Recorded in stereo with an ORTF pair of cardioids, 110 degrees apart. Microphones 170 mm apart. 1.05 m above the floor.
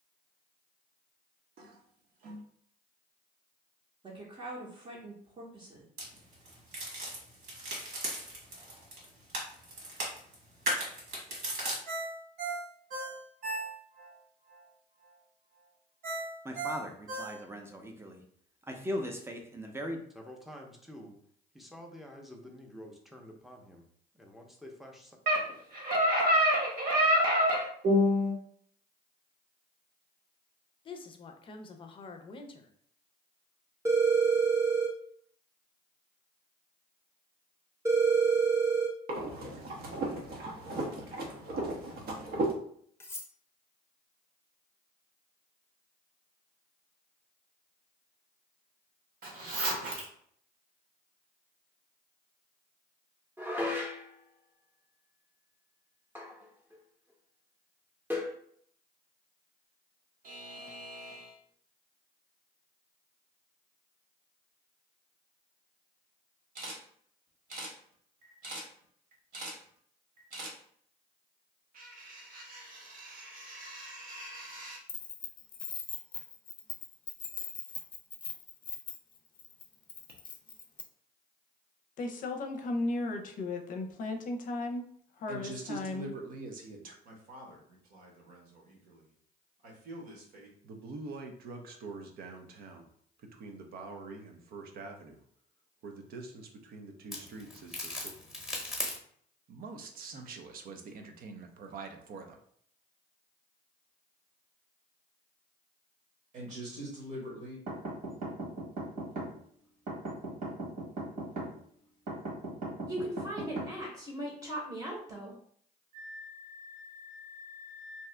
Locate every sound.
1.6 s a toilet flushing: 60° right, 0.8 m
4.0 s a woman speaking: 35° right, 0.8 m
6.0 s a crack: 70° right, 1.5 m
11.9 s a ringtone: 55° right, 1.2 m
16.4 s a man speaking: 15° right, 0.6 m
20.1 s a man speaking: straight ahead, 0.6 m
25.3 s a scream: 65° right, 1.3 m
27.8 s a piano: 70° right, 1.2 m
30.9 s a woman speaking: 30° left, 0.5 m
33.9 s a phone ringing: 15° right, 0.8 m
39.1 s breathing: 70° right, 0.8 m
43.0 s cutlery clinking: 15° left, 0.6 m
49.2 s a zipper: 65° right, 1.1 m
53.4 s dishes clattering: 10° right, 0.8 m
60.2 s a buzzer: 50° right, 0.8 m
66.5 s a camera shutter: 55° right, 1.2 m
71.7 s cutlery clinking: 55° right, 0.8 m
74.9 s keys jangling: 30° left, 0.5 m
80.1 s tapping: 65° right, 0.8 m
82.0 s a woman speaking: 55° left, 0.6 m
85.3 s a man speaking: 55° right, 0.8 m
87.0 s a man speaking: 65° right, 1.1 m
90.6 s a man speaking: 70° right, 0.6 m
97.1 s a crack: straight ahead, 1.0 m
99.5 s a man speaking: 60° right, 0.6 m
106.3 s a man speaking: 60° right, 1.2 m
107.7 s knocking: 65° right, 1.3 m
112.9 s a woman speaking: 20° right, 0.9 m
115.9 s a flute: 50° right, 0.5 m